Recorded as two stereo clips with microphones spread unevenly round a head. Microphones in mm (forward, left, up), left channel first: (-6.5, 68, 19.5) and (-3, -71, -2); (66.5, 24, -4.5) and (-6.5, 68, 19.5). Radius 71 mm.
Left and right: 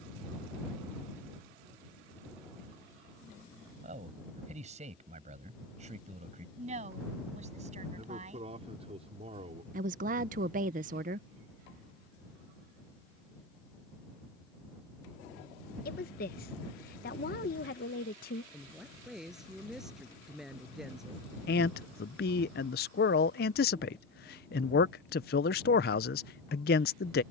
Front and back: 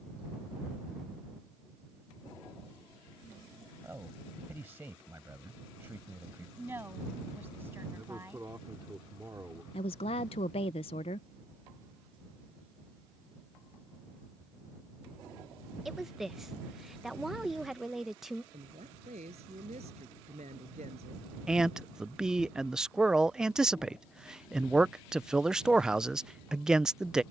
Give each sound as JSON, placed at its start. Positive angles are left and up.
{"t": 3.8, "sound": "a man speaking", "azimuth_deg": -135}
{"t": 6.6, "sound": "a woman speaking", "azimuth_deg": -135}
{"t": 7.9, "sound": "a man speaking", "azimuth_deg": -140}
{"t": 9.7, "sound": "a woman speaking", "azimuth_deg": -55}
{"t": 15.8, "sound": "a woman speaking", "azimuth_deg": 60}
{"t": 18.5, "sound": "a woman speaking", "azimuth_deg": -175}
{"t": 21.5, "sound": "a man speaking", "azimuth_deg": 60}